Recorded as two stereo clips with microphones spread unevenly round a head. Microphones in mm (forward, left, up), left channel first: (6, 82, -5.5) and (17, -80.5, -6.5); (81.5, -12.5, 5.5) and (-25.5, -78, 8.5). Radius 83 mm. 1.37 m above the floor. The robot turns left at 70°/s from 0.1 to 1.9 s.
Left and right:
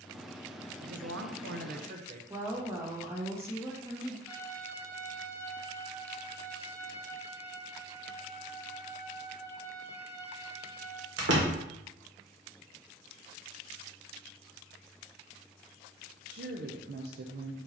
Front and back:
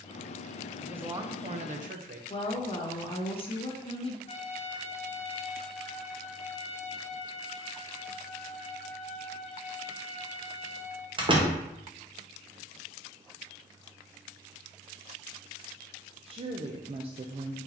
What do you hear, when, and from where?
0.8 s a man speaking: 60° right, 0.8 m; by 2.2 s 140° right, 0.8 m
2.3 s a woman speaking: 15° right, 1.1 m
4.3 s a trumpet: 10° right, 0.8 m
11.2 s a door slam: 100° right, 1.2 m
16.3 s a woman speaking: 110° right, 0.5 m